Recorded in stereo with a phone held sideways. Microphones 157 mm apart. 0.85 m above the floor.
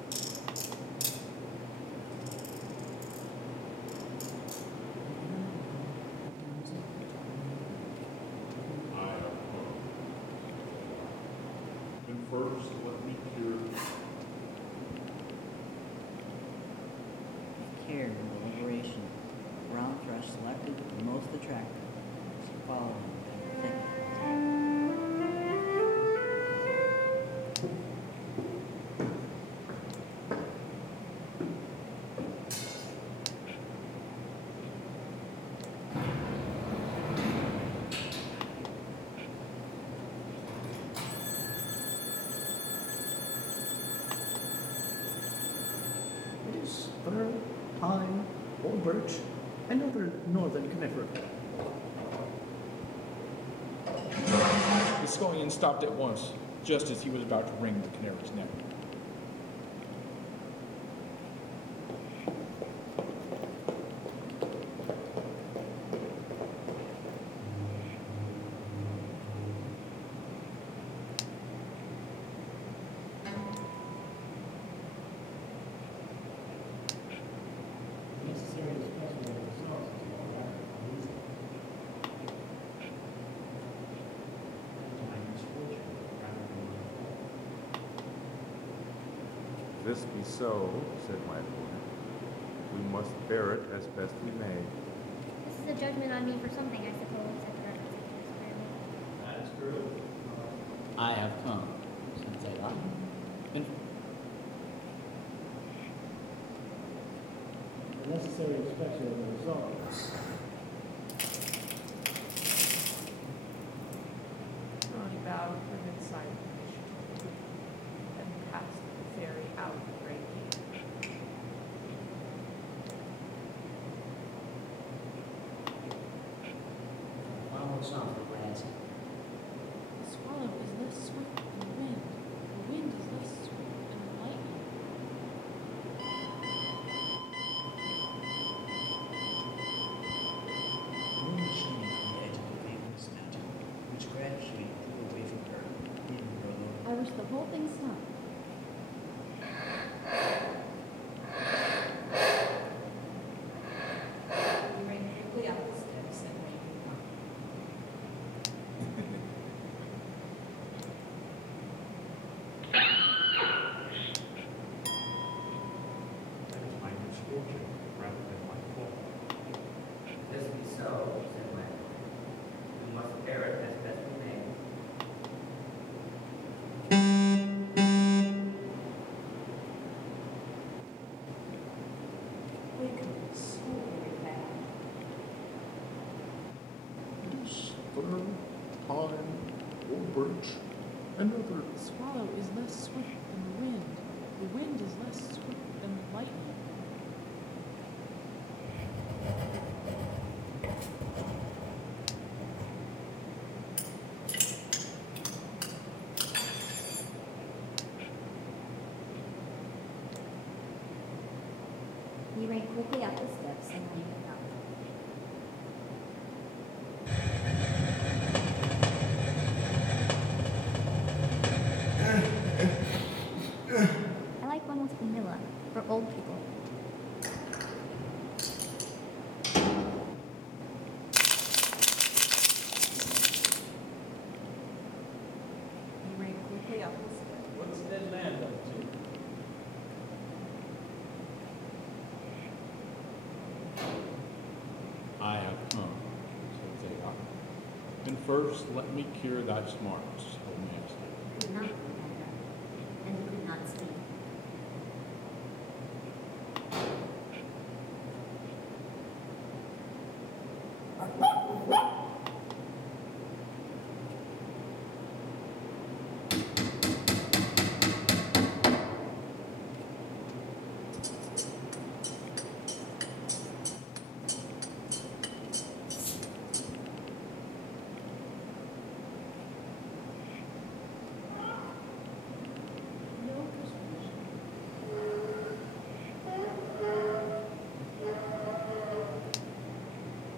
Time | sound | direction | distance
0.1 | cutlery clinking | 30° left (ahead or behind) | 1.7 m
5.0 | a woman speaking | 15° left (ahead or behind) | 1.3 m
8.9 | a man speaking | 55° left (ahead or behind) | 1.5 m
13.7 | a zipper | 50° right (ahead or behind) | 4 m
17.6 | a man speaking | 60° left (ahead or behind) | 0.8 m
23.3 | a flute | 85° left | 1.5 m
27.6 | footsteps | 60° right (ahead or behind) | 2.5 m
32.5 | dishes clattering | 70° right (ahead or behind) | 5 m
35.9 | a sliding door | 35° right (ahead or behind) | 4.5 m
41.1 | a phone ringing | 45° left (ahead or behind) | 0.8 m
46.5 | a man speaking | 20° left (ahead or behind) | 0.8 m
51.1 | a toilet flushing | 85° right | 3 m
55.0 | a man speaking | 45° left (ahead or behind) | 0.6 m
61.9 | running footsteps | 40° left (ahead or behind) | 1.3 m
67.4 | a whoosh | 50° right (ahead or behind) | 3.5 m
73.2 | a guitar | 30° right (ahead or behind) | 4.5 m
78.2 | a man speaking | 75° left (ahead or behind) | 2.5 m
84.8 | a man speaking | 40° right (ahead or behind) | 4.5 m
89.7 | a man speaking | 25° left (ahead or behind) | 0.6 m
95.5 | a woman speaking | 70° left (ahead or behind) | 0.9 m
99.1 | a man speaking | 30° right (ahead or behind) | 5.5 m
101.0 | a man speaking | 40° left (ahead or behind) | 0.8 m
102.7 | a snare drum | 60° right (ahead or behind) | 3.5 m
108.0 | a man speaking | 40° right (ahead or behind) | 1.0 m
109.8 | whispering | 20° right (ahead or behind) | 2.5 m
111.1 | a crack | 60° left (ahead or behind) | 1.1 m
114.9 | a woman speaking | 15° left (ahead or behind) | 0.9 m
121.0 | a finger snap | 65° left (ahead or behind) | 1.3 m
127.3 | a man speaking | 50° right (ahead or behind) | 5 m
130.0 | a woman speaking | 30° right (ahead or behind) | 1.2 m
136.0 | an alarm clock | 80° left | 2 m
141.2 | a man speaking | 65° left (ahead or behind) | 1.4 m
146.8 | a woman speaking | 30° right (ahead or behind) | 0.6 m
149.4 | breathing | 15° right (ahead or behind) | 3 m
154.7 | a woman speaking | 65° right (ahead or behind) | 3 m
158.8 | laughter | 25° right (ahead or behind) | 1.0 m
162.6 | a scream | 80° right | 1.9 m
164.8 | a clink | 80° left | 1.6 m
166.5 | a man speaking | 15° right (ahead or behind) | 2.0 m
170.2 | a man speaking | 65° right (ahead or behind) | 5.5 m
176.9 | an alarm | 75° right (ahead or behind) | 1.4 m
182.7 | a woman speaking | 10° left (ahead or behind) | 2.5 m
187.2 | a man speaking | 30° left (ahead or behind) | 0.7 m
191.7 | a woman speaking | 25° right (ahead or behind) | 0.6 m
198.7 | writing | 60° right (ahead or behind) | 1.4 m
203.8 | crushing | 5° right (ahead or behind) | 2 m
206.3 | cutlery clinking | 85° right | 3.5 m
212.3 | a woman speaking | 15° right (ahead or behind) | 0.9 m
217.1 | a hiss | 10° left (ahead or behind) | 1.0 m
222.0 | crying | 75° right (ahead or behind) | 2.5 m
224.4 | a woman speaking | centre (ahead or behind) | 0.5 m
227.2 | crushing | 80° right | 3 m
229.4 | a door slam | 55° left (ahead or behind) | 1.2 m
231.1 | crumpling | 5° left (ahead or behind) | 0.6 m
236.0 | a woman speaking | 15° right (ahead or behind) | 1.3 m
237.6 | a man speaking | 20° right (ahead or behind) | 2.5 m
243.8 | an explosion | 70° right (ahead or behind) | 3.5 m
245.2 | a man speaking | 45° left (ahead or behind) | 0.6 m
251.2 | a woman speaking | 20° right (ahead or behind) | 3 m
256.7 | an explosion | 45° right (ahead or behind) | 5 m
261.0 | a dog barking | 20° left (ahead or behind) | 0.9 m
266.3 | hammering | 35° left (ahead or behind) | 1.5 m
270.9 | scissors | 20° right (ahead or behind) | 0.6 m
275.9 | a whoosh | 35° left (ahead or behind) | 0.5 m
281.3 | a cat meowing | 50° left (ahead or behind) | 1.6 m
283.1 | a woman speaking | 35° right (ahead or behind) | 1.8 m
284.5 | a squeak | 40° right (ahead or behind) | 1.5 m